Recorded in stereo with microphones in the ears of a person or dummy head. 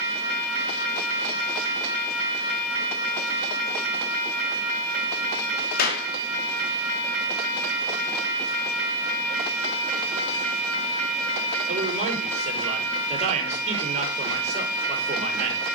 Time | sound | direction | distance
5.8 | a clap | 50° left (ahead or behind) | 4.5 m
11.7 | a man speaking | 40° right (ahead or behind) | 4 m